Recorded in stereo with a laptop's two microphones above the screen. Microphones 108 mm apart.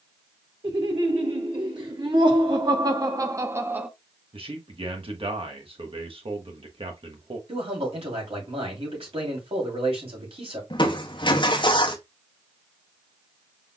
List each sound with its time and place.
0.6 s laughter: 55° right (ahead or behind), 2.5 m; by 3.9 s 10° right (ahead or behind), 0.7 m
4.3 s a man speaking: 60° right (ahead or behind), 1.1 m
7.5 s a man speaking: 70° right (ahead or behind), 3 m
10.7 s crushing: 50° left (ahead or behind), 0.8 m